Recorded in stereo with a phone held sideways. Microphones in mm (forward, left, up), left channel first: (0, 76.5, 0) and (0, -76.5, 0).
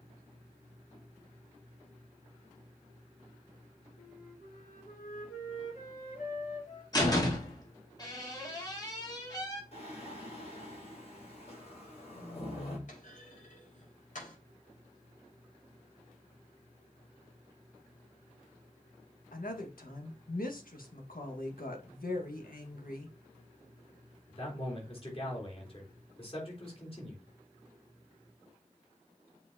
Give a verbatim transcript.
Another time, Mistress Macaulay got very angry. At that moment, Mister Galloway entered. The subject was continued.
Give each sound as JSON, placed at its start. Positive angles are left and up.
{"t": 4.0, "sound": "a flute", "side_deg": 75, "distance_m": 3.5}
{"t": 6.9, "sound": "a door slam", "side_deg": 30, "distance_m": 2.0}
{"t": 9.7, "sound": "singing", "side_deg": 45, "distance_m": 5.0}
{"t": 12.9, "sound": "a clunk", "side_deg": 65, "distance_m": 4.5}
{"t": 19.3, "sound": "a woman speaking", "side_deg": 85, "distance_m": 1.5}
{"t": 24.3, "sound": "a man speaking", "side_deg": 40, "distance_m": 3.5}